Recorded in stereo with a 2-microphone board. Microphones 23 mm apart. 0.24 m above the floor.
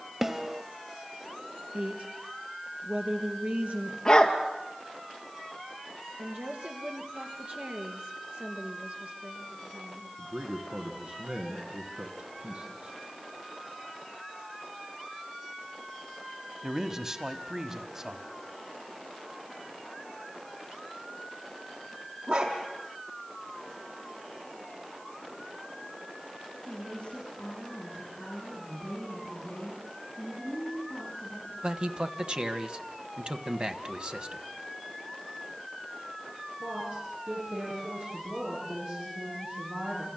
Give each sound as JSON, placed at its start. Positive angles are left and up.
{"t": 0.2, "sound": "a snare drum", "side_deg": -20, "distance_m": 1.4}
{"t": 1.7, "sound": "a woman speaking", "side_deg": -75, "distance_m": 5.0}
{"t": 4.0, "sound": "a dog barking", "side_deg": 25, "distance_m": 1.9}
{"t": 6.2, "sound": "a woman speaking", "side_deg": -75, "distance_m": 3.5}
{"t": 10.2, "sound": "a man speaking", "side_deg": -50, "distance_m": 2.5}
{"t": 16.6, "sound": "a man speaking", "side_deg": -20, "distance_m": 1.3}
{"t": 22.3, "sound": "a dog barking", "side_deg": -65, "distance_m": 4.0}
{"t": 26.7, "sound": "a woman speaking", "side_deg": 50, "distance_m": 9.0}
{"t": 31.6, "sound": "a man speaking", "side_deg": -40, "distance_m": 1.3}
{"t": 36.6, "sound": "a woman speaking", "side_deg": -40, "distance_m": 8.5}